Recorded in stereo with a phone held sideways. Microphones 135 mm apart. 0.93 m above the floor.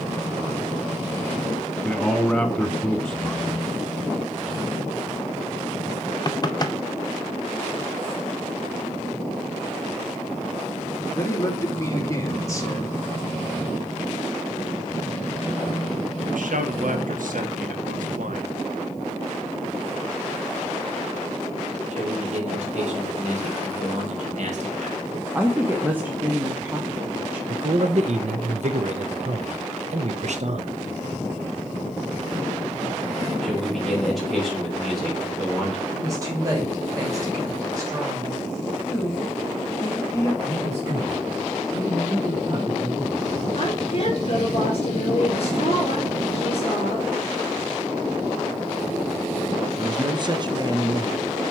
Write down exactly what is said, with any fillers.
They all wrap their cloaks around. Then he lifted me again and said, a shout of laughter centimeter was flying. Shall we begin education for music and go on to gymnastics? I think it must have been popular. The cool of the evening invigorated the home, and we pushed on. Shall we begin education with music and go on to... It was too late, thanks to Captain Strong. Who? I can't go to Boston early and smaller, she saw. There's no such thing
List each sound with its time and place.
1.8 s a man speaking: 5° left (ahead or behind), 1.4 m
6.2 s knocking: 30° left (ahead or behind), 0.6 m
11.2 s a man speaking: 25° left (ahead or behind), 1.6 m
16.3 s a man speaking: 80° right, 1.2 m
21.9 s a man speaking: 60° right (ahead or behind), 2.5 m
25.3 s a woman speaking: 15° right (ahead or behind), 1.0 m
27.5 s a man speaking: 60° right (ahead or behind), 0.6 m
33.4 s a man speaking: centre (ahead or behind), 3 m
35.9 s a woman speaking: 25° right (ahead or behind), 3.5 m
38.9 s a woman speaking: 25° left (ahead or behind), 1.5 m
40.5 s a man speaking: 25° right (ahead or behind), 1.9 m
43.5 s a woman speaking: 45° left (ahead or behind), 3 m
49.8 s a man speaking: 35° right (ahead or behind), 0.7 m